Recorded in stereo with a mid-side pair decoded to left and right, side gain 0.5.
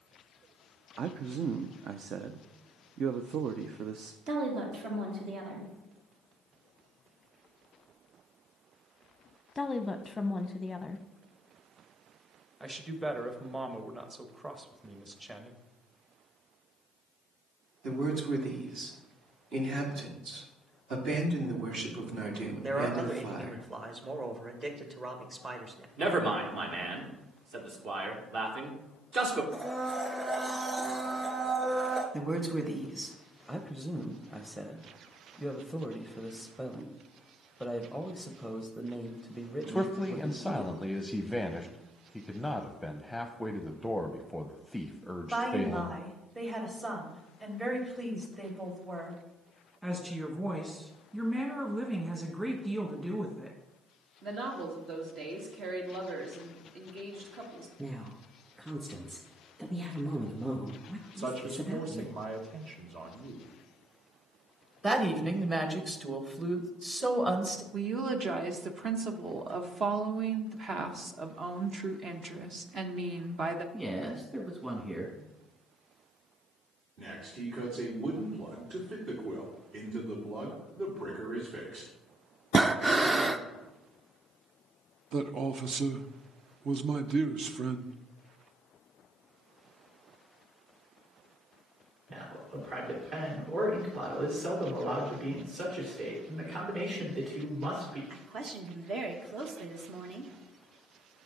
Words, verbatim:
I presume, I said, you have authority for this. Dolly looked from one to the other. Dolly looked from one to the other. I should do better if Mama were not so cross with me, Miss Channing. The words were these: inhabitants, abandon the worship of Nardoun. There are other Indian flies, moreover, addicted to robbing spiders' nets. Never mind, my man, said the squire, laughing. Just go. The words were these: I presume, I said, you have authority for this spelling, but I have always supposed the name to be written. Swiftly and silently as he vanished, he could not have been halfway to the door before the thief urged By and by, they had a son, and very pleased they both were. As to your voice, your manner of living has a great deal to do with it. The novels of those days carried lovers and engaged couples. Now, Constance, that we have a moment alone. Such as forcing my attentions on you. That evening, the magic stool flew so unsteady. We eulogized the principle of following the paths of own true interests, and mean by the... Yes, there was one here. Next, he cuts a wooden plug to fit the quill. Into the plug, the pricker is fixed. That officer was my dearest friend. A private pen or ink bottle is seldom allowed to be in such a state, and the combination of the two must be. I questioned him very closely this morning.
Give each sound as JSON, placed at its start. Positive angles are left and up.
{"t": 1.0, "sound": "a man speaking", "azimuth_deg": -60, "distance_m": 0.5}
{"t": 4.3, "sound": "a woman speaking", "azimuth_deg": -70, "distance_m": 2.5}
{"t": 9.6, "sound": "a woman speaking", "azimuth_deg": 25, "distance_m": 0.6}
{"t": 12.6, "sound": "a man speaking", "azimuth_deg": -20, "distance_m": 1.1}
{"t": 17.8, "sound": "a man speaking", "azimuth_deg": -65, "distance_m": 2.5}
{"t": 22.6, "sound": "a man speaking", "azimuth_deg": -40, "distance_m": 1.6}
{"t": 26.0, "sound": "a man speaking", "azimuth_deg": -55, "distance_m": 1.9}
{"t": 29.5, "sound": "a blender", "azimuth_deg": -20, "distance_m": 2.0}
{"t": 32.1, "sound": "a man speaking", "azimuth_deg": -25, "distance_m": 2.0}
{"t": 33.5, "sound": "a man speaking", "azimuth_deg": -10, "distance_m": 0.8}
{"t": 39.7, "sound": "a man speaking", "azimuth_deg": 5, "distance_m": 0.7}
{"t": 45.3, "sound": "a woman speaking", "azimuth_deg": -35, "distance_m": 2.0}
{"t": 49.8, "sound": "a woman speaking", "azimuth_deg": -15, "distance_m": 1.5}
{"t": 54.2, "sound": "a woman speaking", "azimuth_deg": -65, "distance_m": 2.5}
{"t": 57.8, "sound": "a woman speaking", "azimuth_deg": -15, "distance_m": 1.8}
{"t": 61.2, "sound": "a man speaking", "azimuth_deg": -60, "distance_m": 1.3}
{"t": 64.8, "sound": "a woman speaking", "azimuth_deg": -30, "distance_m": 1.4}
{"t": 67.7, "sound": "a woman speaking", "azimuth_deg": -50, "distance_m": 0.9}
{"t": 73.7, "sound": "a man speaking", "azimuth_deg": -20, "distance_m": 1.6}
{"t": 77.0, "sound": "a man speaking", "azimuth_deg": -60, "distance_m": 2.5}
{"t": 82.5, "sound": "breathing", "azimuth_deg": -30, "distance_m": 0.6}
{"t": 85.1, "sound": "a man speaking", "azimuth_deg": -50, "distance_m": 0.7}
{"t": 92.1, "sound": "a man speaking", "azimuth_deg": -50, "distance_m": 3.0}
{"t": 98.1, "sound": "a woman speaking", "azimuth_deg": -60, "distance_m": 1.4}